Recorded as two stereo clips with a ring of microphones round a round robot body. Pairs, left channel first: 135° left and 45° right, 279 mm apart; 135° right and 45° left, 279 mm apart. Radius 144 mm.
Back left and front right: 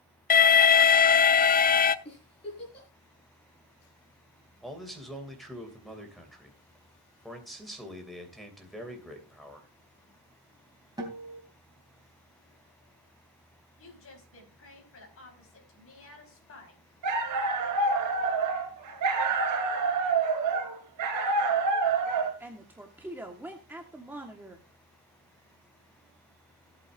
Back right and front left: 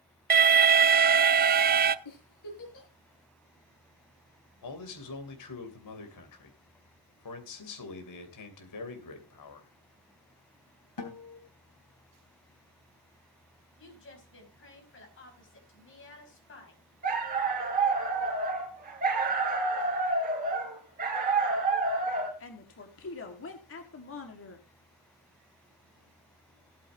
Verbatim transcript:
All this is only true of the mother country, for in Sicily they attained to very great power. You've just been praying for the opposite to me out of spite. And the torpedo went at the monitor.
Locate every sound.
0.3 s an alarm: 90° left, 0.5 m
2.0 s a giggle: 155° right, 6.5 m
4.6 s a man speaking: 135° right, 3 m
11.0 s a guitar: 120° right, 3.5 m
13.8 s a woman speaking: 175° left, 4.5 m
17.0 s a dog barking: 15° right, 3 m
22.4 s a woman speaking: 125° right, 1.5 m